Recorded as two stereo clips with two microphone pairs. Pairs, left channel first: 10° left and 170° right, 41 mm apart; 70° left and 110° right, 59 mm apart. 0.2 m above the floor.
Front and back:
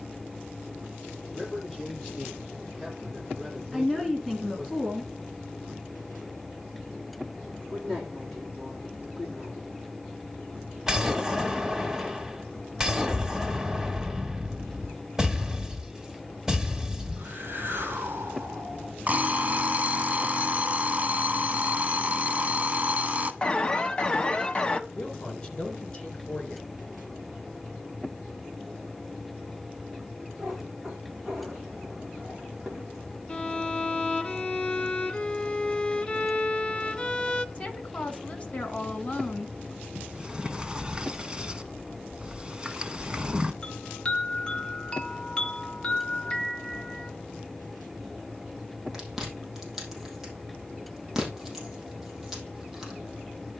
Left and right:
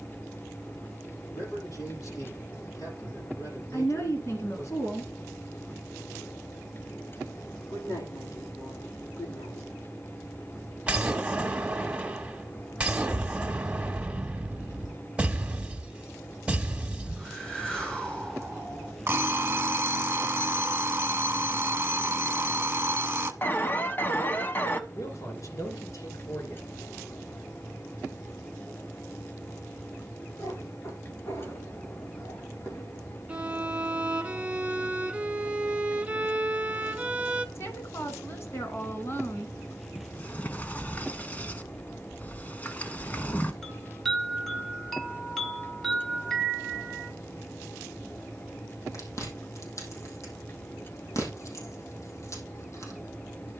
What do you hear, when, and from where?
1.3 s a man speaking: 100° left, 7.5 m
3.7 s a woman speaking: 95° left, 2 m
7.7 s a woman speaking: 90° left, 9.5 m
10.9 s an explosion: 135° right, 1.3 m
17.0 s a whoosh: 150° left, 4 m
19.1 s an alarm clock: 140° right, 1.1 m
23.4 s an alarm: 65° left, 0.9 m
24.9 s a man speaking: 80° left, 3 m
30.4 s a cat meowing: 105° left, 3 m
33.3 s a violin: 50° right, 0.6 m
37.5 s a woman speaking: 55° left, 1.8 m
40.0 s a sliding door: 125° left, 1.0 m
43.6 s a chime: 5° right, 1.5 m
48.9 s chewing: 105° left, 4 m